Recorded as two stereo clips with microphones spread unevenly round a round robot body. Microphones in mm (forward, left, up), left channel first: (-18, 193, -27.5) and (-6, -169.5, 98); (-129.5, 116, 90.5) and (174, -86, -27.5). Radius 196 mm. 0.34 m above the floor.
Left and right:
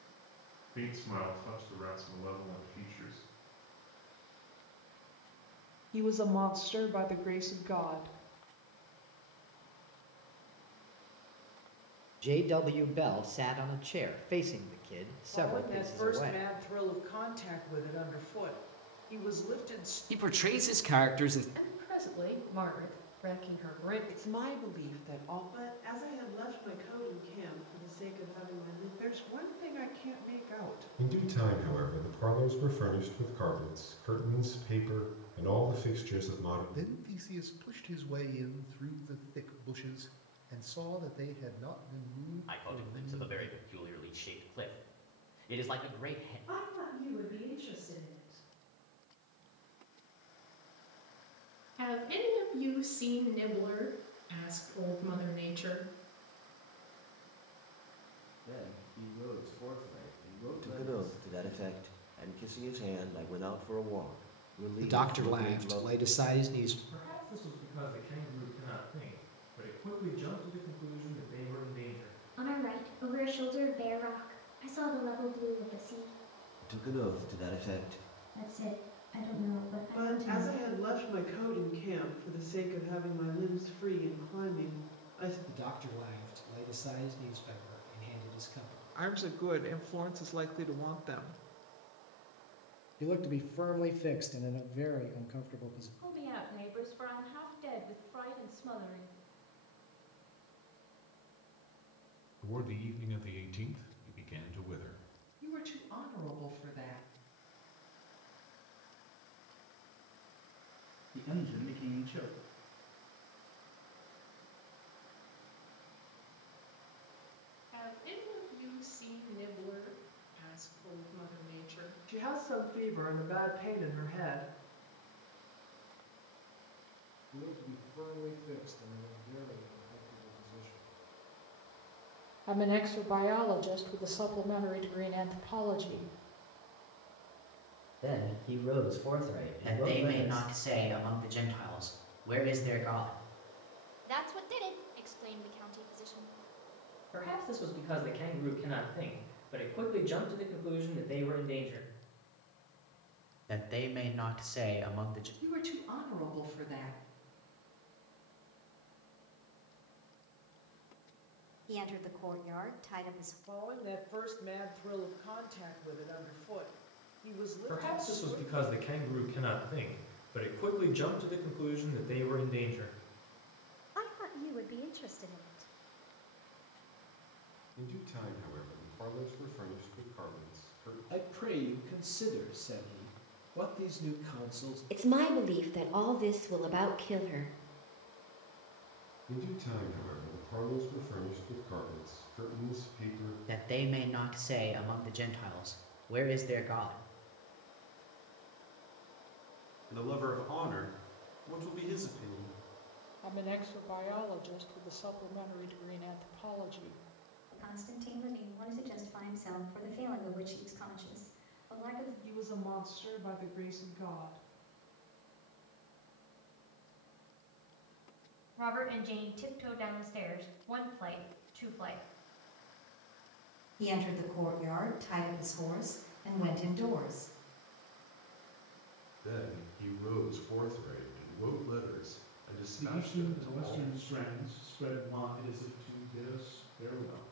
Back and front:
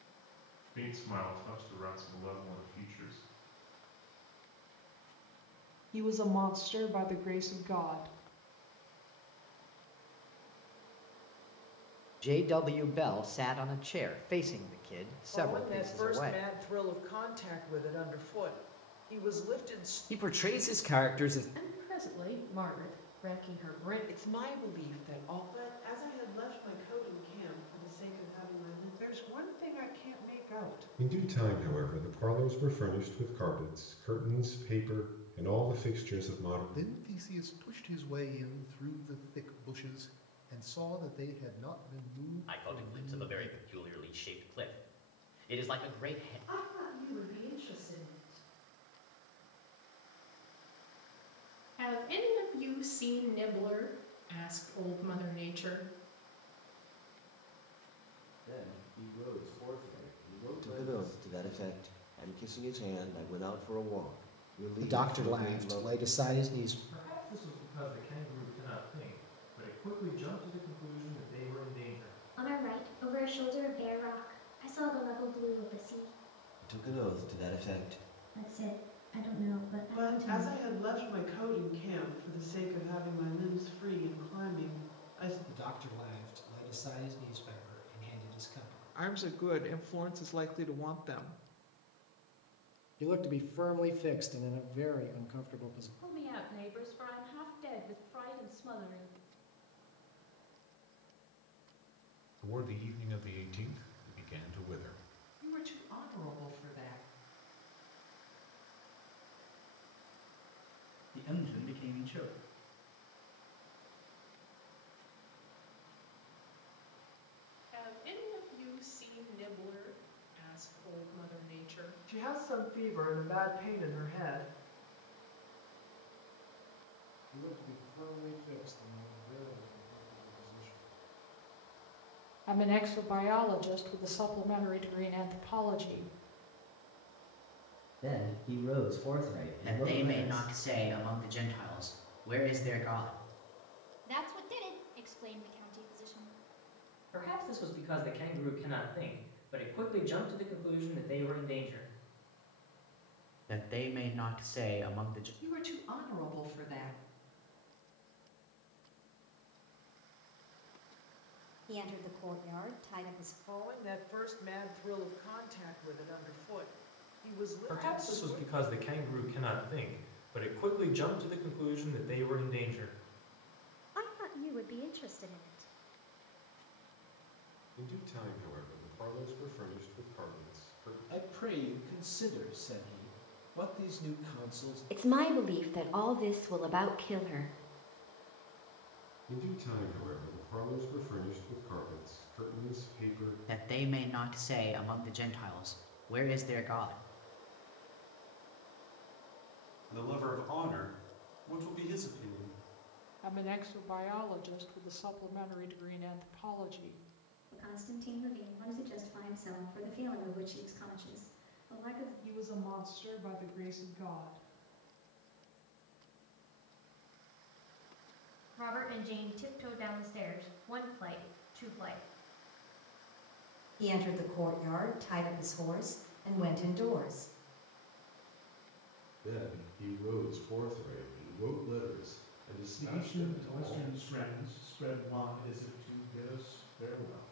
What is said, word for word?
Faint smile touched the rat's malevolent features. He was a monster by the grace of God. J W Bell sat on a chair facing the kid, several paces away. Following that first mad thrill of contact with it underfoot, he was lifted... He portrays his characters as... And presently, Margaret, racking her brain... It's my belief that all... But as I had left my coat in camp for the sake of having my... There's one thing I can't make out. In due time, however, the parlors were furnished with carpets, curtains, paper, and all the fixtures of modern... Then Theseus pushed his way in through the thick bushes and saw that they had not been moved... I caught a glimpse of a very peculiarly shaped cliff. It is like a great head. I thought you would be interested in it. Have any of you seen Nibbler? Asked Old Mother Nature. Then he rose forthright and wrote took an oath to that effect, and kissing his hand, I went out for a walk. The doctor laughed, laid aside his knees. Perhaps this was because the kangaroo cannot think, but it quickly jumped to the conclusion that they were in danger. On our right, over a shoulder of bare rock, I saw the level blue of the sea. I took an oath to that effect. That's it. I don't know, but I But as I had left my coat in camp for the sake of having my limbs free and climbing, I... The doctor laughed, laid aside his newspaper, and handed his cup. Arms are good, and Florence is likely to want them. He looked to be firmly fixed and in a very uncomfortable position. Pull me out, neighbors, for I'm half dead with fright and smothering. Toward the evening of the eighteenth, it began to wither. You were too honorable for that. The engine became chilled. Have any of you seen Nibbler? Asked Old Mother Nature. She has some fever and a bad pain in her head. You look to be firmly fixed in a very uncomfortable position. I'm an exobiologist with a supplementary degree in anthropology. Then he rose forthright. That they may not say among the Gentiles, where is their God? That's what did it, explained the county physician. Perhaps this was because the kangaroo cannot think, but it quickly jumped to the conclusion that they were in danger. That they may not say among the... You were too honorable for that. He entered the courtyard, tied up his... Following that first mad thrill of contact with it underfoot, he was... Perhaps this was because the kangaroo cannot think, but it quickly jumped to the conclusion that they were in danger. I thought you would be interested in it. In due time, however, the parlors were furnished with carpets. I pray you consider, said he, what these new consuls... It's my belief that all this will about kill her. In due time, however, the parlors were furnished with carpets, curtains, paper... That they may not say among the Gentiles, where is their God? And a lover of honor, what will be his opinion? I'm an exobiologist with a supplementary degree in anthropology. Constantine Levine wanted to justify himself for the failing of which he was conscious. Of lack of... He was a monster by the grace of God. Robert and Jane tiptoed down the stairs, one flight, two flight. He entered the courtyard, tied up his horse, and went indoors. Then he rose forthright and wrote letters, and a siege to the western strands spread wide as if to bid us farewell.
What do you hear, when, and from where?
0.8 s a man speaking: straight behind, 4 m; by 3.2 s 170° right, 6 m
5.9 s a woman speaking: 5° right, 1.1 m
12.2 s a man speaking: 5° left, 0.9 m
15.3 s a woman speaking: 140° left, 2 m
20.1 s a man speaking: 95° right, 0.8 m
21.6 s a woman speaking: 125° right, 2.5 m
24.1 s a woman speaking: straight behind, 1.8 m
25.5 s a woman speaking: straight behind, 7 m
29.0 s a woman speaking: 160° right, 2.5 m
31.0 s a man speaking: 90° right, 3.5 m
36.7 s a man speaking: 160° right, 1.4 m
42.5 s a man speaking: 160° left, 2 m
46.5 s a woman speaking: 170° left, 6 m
51.8 s a woman speaking: 170° right, 4.5 m
58.5 s a man speaking: 175° left, 2.5 m
60.5 s a man speaking: 35° left, 1.1 m
64.8 s a man speaking: 50° right, 0.9 m
66.9 s a man speaking: 155° right, 5.5 m
72.4 s a woman speaking: 165° right, 5 m
76.6 s a man speaking: 170° left, 2.5 m
78.3 s a woman speaking: 150° right, 5 m
79.9 s a woman speaking: 170° left, 6 m
85.5 s a man speaking: 160° right, 3.5 m
89.0 s a woman speaking: 155° right, 0.8 m
93.0 s a man speaking: 95° left, 1.1 m
96.0 s a woman speaking: 150° right, 2 m
102.4 s a man speaking: 145° left, 2 m
105.4 s a woman speaking: 160° right, 6 m
111.1 s a man speaking: 175° right, 3 m
117.7 s a woman speaking: 165° left, 3 m
122.1 s a woman speaking: 165° right, 4 m
127.3 s a man speaking: straight behind, 4.5 m
132.5 s a woman speaking: 170° left, 1.6 m
138.0 s a man speaking: 105° right, 2.5 m
139.6 s a man speaking: 145° right, 4 m
144.1 s a woman speaking: 80° right, 1.4 m
147.1 s a man speaking: straight behind, 5.5 m
153.5 s a man speaking: 35° left, 1.6 m
155.4 s a woman speaking: 155° right, 4.5 m
161.7 s a woman speaking: 75° right, 1.3 m
163.5 s a woman speaking: 175° right, 1.8 m
167.7 s a man speaking: 155° left, 3 m
173.9 s a woman speaking: 40° left, 1.1 m
177.8 s a man speaking: 175° left, 2.5 m
181.1 s a man speaking: 170° right, 4.5 m
184.9 s a woman speaking: 5° left, 1.2 m
189.3 s a man speaking: 155° left, 6 m
193.5 s a man speaking: 175° right, 1.1 m
199.9 s a man speaking: 170° left, 4 m
203.2 s a woman speaking: 105° left, 1.1 m
207.5 s a woman speaking: 95° right, 3.5 m
212.2 s a woman speaking: 150° right, 3.5 m
218.6 s a woman speaking: 125° right, 4 m
223.8 s a woman speaking: 160° left, 4.5 m
229.2 s a man speaking: 105° right, 3.5 m
232.8 s a man speaking: 160° right, 4 m